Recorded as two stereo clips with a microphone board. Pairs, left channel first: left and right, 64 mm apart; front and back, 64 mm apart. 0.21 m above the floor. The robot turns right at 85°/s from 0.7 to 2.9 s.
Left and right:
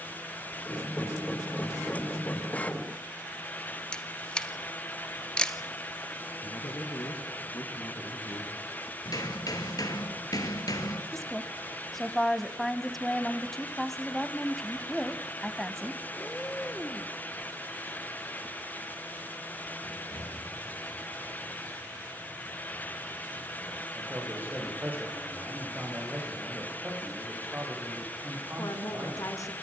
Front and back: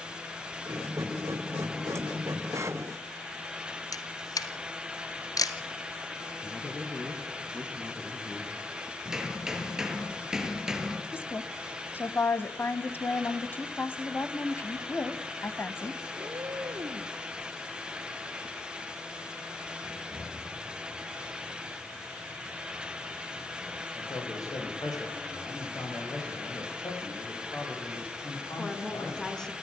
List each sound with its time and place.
3.9 s a camera shutter: 15° left, 1.3 m
6.4 s a man speaking: 70° left, 5 m
9.1 s hammering: 100° left, 2.5 m
11.1 s a woman speaking: 10° left, 1.1 m
16.1 s a cat meowing: 155° left, 2 m
19.8 s a cupboard door: 95° left, 3.5 m
23.9 s a man speaking: 30° right, 8.5 m
28.6 s a woman speaking: 80° left, 3 m